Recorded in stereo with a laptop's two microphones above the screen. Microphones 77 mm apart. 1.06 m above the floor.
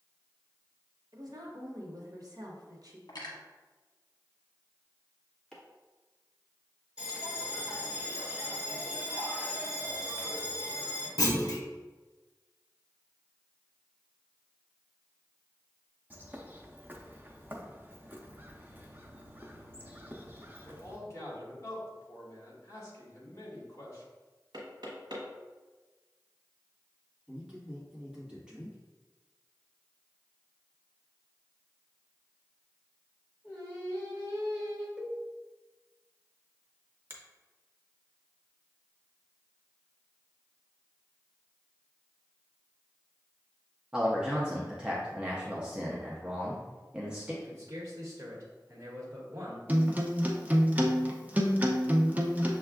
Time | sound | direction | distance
1.1 | a woman speaking | 55° right (ahead or behind) | 1.0 m
3.1 | cutlery clinking | 65° left (ahead or behind) | 0.9 m
5.5 | chopping | 10° left (ahead or behind) | 1.3 m
7.0 | a bell | 10° right (ahead or behind) | 1.4 m
11.2 | a clunk | 50° left (ahead or behind) | 0.9 m
16.1 | a bird | 25° right (ahead or behind) | 0.5 m
20.6 | a man speaking | 40° left (ahead or behind) | 1.5 m
24.5 | knocking | 65° right (ahead or behind) | 1.3 m
27.3 | a man speaking | 10° right (ahead or behind) | 1.7 m
33.4 | singing | 35° left (ahead or behind) | 1.9 m
35.0 | a cowbell | 10° right (ahead or behind) | 0.6 m
37.1 | a finger snap | 30° right (ahead or behind) | 0.5 m
43.9 | a man speaking | 10° right (ahead or behind) | 0.7 m
47.4 | a man speaking | 40° right (ahead or behind) | 1.2 m
49.7 | a guitar | 20° right (ahead or behind) | 0.6 m